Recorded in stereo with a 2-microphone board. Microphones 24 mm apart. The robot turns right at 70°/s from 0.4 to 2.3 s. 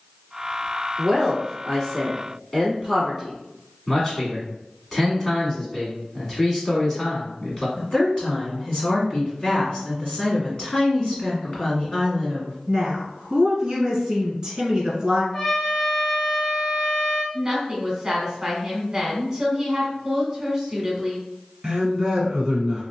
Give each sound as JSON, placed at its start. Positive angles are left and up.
{"t": 1.0, "sound": "a woman speaking", "side_deg": 10, "distance_m": 1.4}
{"t": 3.9, "sound": "a man speaking", "side_deg": 20, "distance_m": 1.2}
{"t": 7.8, "sound": "a woman speaking", "side_deg": 40, "distance_m": 1.9}
{"t": 12.7, "sound": "a woman speaking", "side_deg": -30, "distance_m": 1.4}
{"t": 15.3, "sound": "a trumpet", "side_deg": 25, "distance_m": 0.8}
{"t": 17.3, "sound": "a woman speaking", "side_deg": -20, "distance_m": 1.1}
{"t": 21.6, "sound": "a man speaking", "side_deg": -30, "distance_m": 1.1}